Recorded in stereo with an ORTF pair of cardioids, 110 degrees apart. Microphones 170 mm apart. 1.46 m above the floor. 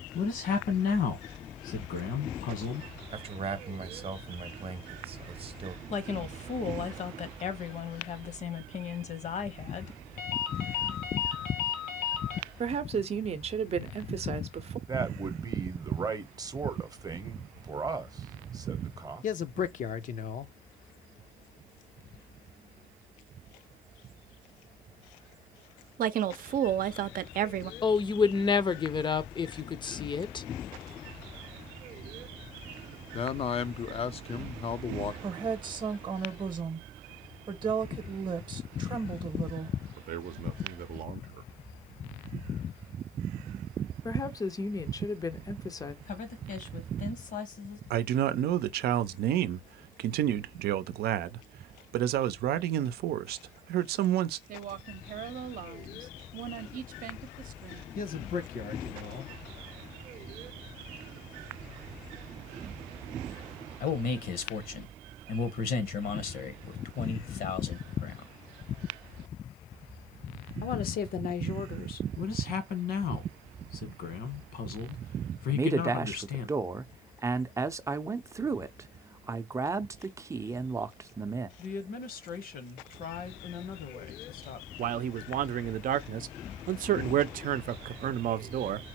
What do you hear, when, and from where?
0.1 s a man speaking: 65° left, 1.3 m
3.1 s a man speaking: 35° right, 0.9 m
5.9 s a woman speaking: 45° left, 0.9 m
10.2 s a ringtone: 70° left, 1.0 m
12.6 s a woman speaking: 40° right, 0.7 m
14.9 s a man speaking: 20° right, 0.9 m
19.2 s a man speaking: 50° left, 0.6 m
26.0 s a woman speaking: 55° right, 0.6 m
27.8 s a woman speaking: 30° left, 0.6 m
33.1 s a man speaking: 40° left, 0.5 m
35.2 s a woman speaking: 30° right, 0.9 m
40.0 s a man speaking: 55° right, 0.7 m
44.0 s a woman speaking: 20° left, 0.6 m
46.0 s a woman speaking: 65° left, 1.2 m
47.9 s a man speaking: 70° right, 0.6 m
54.5 s a woman speaking: 55° right, 0.8 m
58.0 s a man speaking: 60° left, 1.1 m
63.8 s a man speaking: 60° left, 1.0 m
70.6 s a woman speaking: 65° left, 0.8 m
72.2 s a man speaking: 65° left, 1.3 m
75.5 s a man speaking: 15° right, 0.6 m
81.6 s a woman speaking: 60° left, 1.1 m
84.8 s a man speaking: 55° right, 0.6 m